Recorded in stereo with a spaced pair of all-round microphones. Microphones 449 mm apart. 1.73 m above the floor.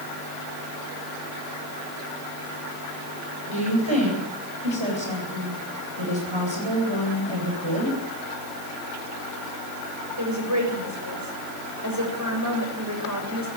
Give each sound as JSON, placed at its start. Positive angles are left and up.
{"t": 3.5, "sound": "a woman speaking", "side_deg": -80, "distance_m": 9.0}
{"t": 10.2, "sound": "a woman speaking", "side_deg": -40, "distance_m": 7.5}